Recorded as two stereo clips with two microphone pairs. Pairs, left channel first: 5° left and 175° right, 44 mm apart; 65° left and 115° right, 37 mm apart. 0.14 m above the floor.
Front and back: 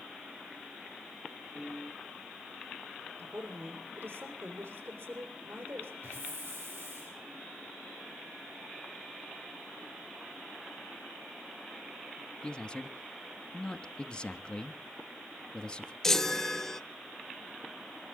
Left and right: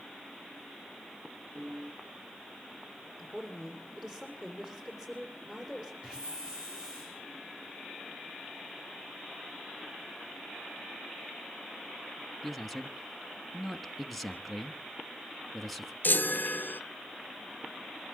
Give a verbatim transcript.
Accordingly, it is something which is considered neither You've answered, not exactly, with a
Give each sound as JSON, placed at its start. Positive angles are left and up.
{"t": 1.6, "sound": "a piano", "azimuth_deg": -95, "distance_m": 5.5}
{"t": 3.2, "sound": "a woman speaking", "azimuth_deg": 175, "distance_m": 6.5}
{"t": 6.0, "sound": "a hiss", "azimuth_deg": 180, "distance_m": 9.5}
{"t": 12.4, "sound": "a man speaking", "azimuth_deg": -20, "distance_m": 1.2}
{"t": 16.0, "sound": "a chime", "azimuth_deg": 80, "distance_m": 0.7}